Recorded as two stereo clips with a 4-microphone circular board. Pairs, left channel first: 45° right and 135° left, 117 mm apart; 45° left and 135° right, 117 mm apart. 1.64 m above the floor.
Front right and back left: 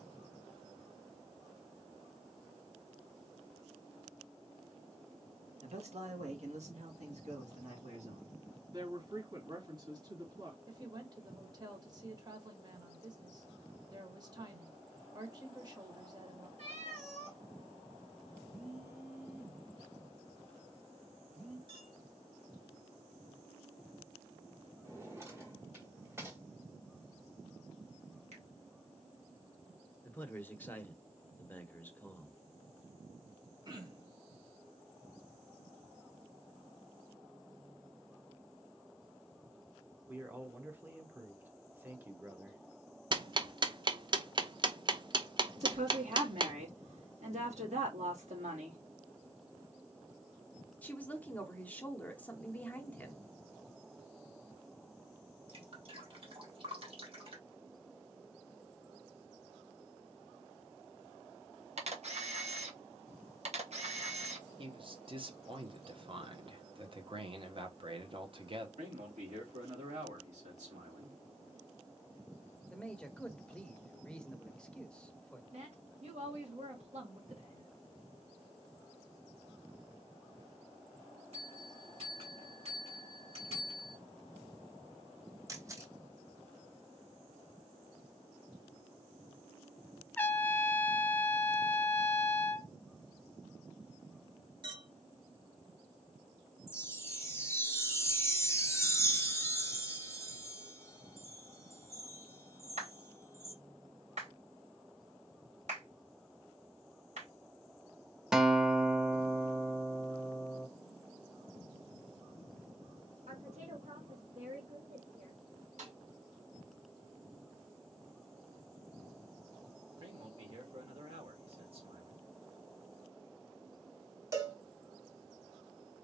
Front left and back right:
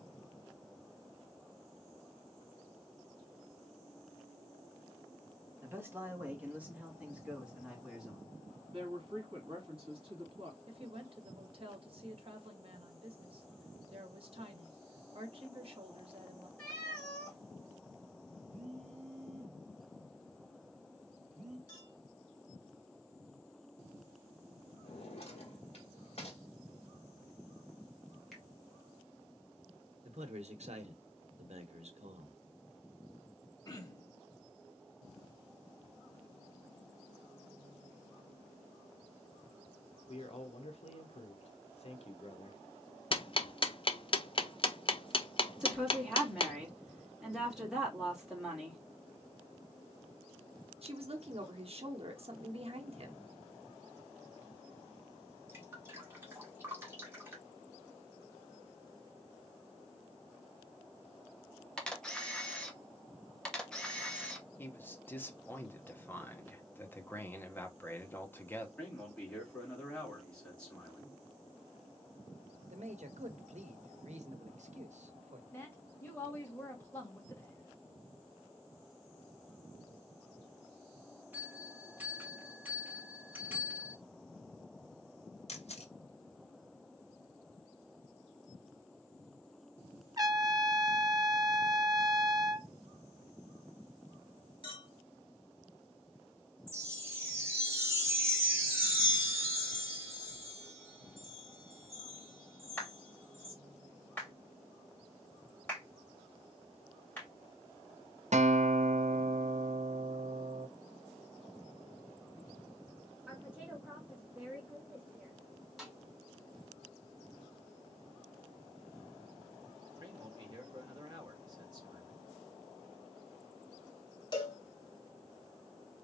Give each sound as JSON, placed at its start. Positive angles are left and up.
{"t": 5.6, "sound": "a man speaking", "azimuth_deg": 155, "distance_m": 1.3}
{"t": 8.7, "sound": "a woman speaking", "azimuth_deg": 180, "distance_m": 2.0}
{"t": 10.7, "sound": "a woman speaking", "azimuth_deg": -170, "distance_m": 1.3}
{"t": 16.6, "sound": "a cat meowing", "azimuth_deg": 125, "distance_m": 3.0}
{"t": 18.5, "sound": "a phone buzzing", "azimuth_deg": -150, "distance_m": 1.2}
{"t": 21.7, "sound": "a clink", "azimuth_deg": 100, "distance_m": 2.0}
{"t": 24.8, "sound": "a drawer", "azimuth_deg": 70, "distance_m": 1.9}
{"t": 28.3, "sound": "a finger snap", "azimuth_deg": 135, "distance_m": 1.7}
{"t": 30.0, "sound": "a man speaking", "azimuth_deg": -120, "distance_m": 0.9}
{"t": 33.6, "sound": "throat clearing", "azimuth_deg": 95, "distance_m": 1.1}
{"t": 40.1, "sound": "a man speaking", "azimuth_deg": 65, "distance_m": 1.0}
{"t": 43.1, "sound": "ticking", "azimuth_deg": 85, "distance_m": 0.5}
{"t": 45.6, "sound": "a woman speaking", "azimuth_deg": 140, "distance_m": 2.5}
{"t": 50.8, "sound": "a woman speaking", "azimuth_deg": -120, "distance_m": 0.8}
{"t": 55.5, "sound": "dripping", "azimuth_deg": 160, "distance_m": 1.9}
{"t": 61.8, "sound": "a camera shutter", "azimuth_deg": 130, "distance_m": 1.1}
{"t": 64.6, "sound": "a man speaking", "azimuth_deg": 115, "distance_m": 0.8}
{"t": 68.8, "sound": "a man speaking", "azimuth_deg": 125, "distance_m": 3.0}
{"t": 72.7, "sound": "a man speaking", "azimuth_deg": -125, "distance_m": 0.9}
{"t": 75.5, "sound": "a woman speaking", "azimuth_deg": 115, "distance_m": 1.9}
{"t": 81.3, "sound": "a bell", "azimuth_deg": 155, "distance_m": 2.5}
{"t": 85.5, "sound": "a camera shutter", "azimuth_deg": 70, "distance_m": 0.9}
{"t": 90.2, "sound": "a trumpet", "azimuth_deg": -105, "distance_m": 0.8}
{"t": 94.6, "sound": "a clink", "azimuth_deg": 90, "distance_m": 1.9}
{"t": 96.7, "sound": "a chime", "azimuth_deg": -90, "distance_m": 1.1}
{"t": 102.8, "sound": "a clap", "azimuth_deg": 120, "distance_m": 3.0}
{"t": 108.3, "sound": "a guitar", "azimuth_deg": -140, "distance_m": 0.5}
{"t": 113.3, "sound": "a woman speaking", "azimuth_deg": 145, "distance_m": 1.7}
{"t": 115.8, "sound": "a snare drum", "azimuth_deg": 140, "distance_m": 2.0}
{"t": 120.0, "sound": "a man speaking", "azimuth_deg": 175, "distance_m": 1.6}
{"t": 124.3, "sound": "a cowbell", "azimuth_deg": 80, "distance_m": 1.6}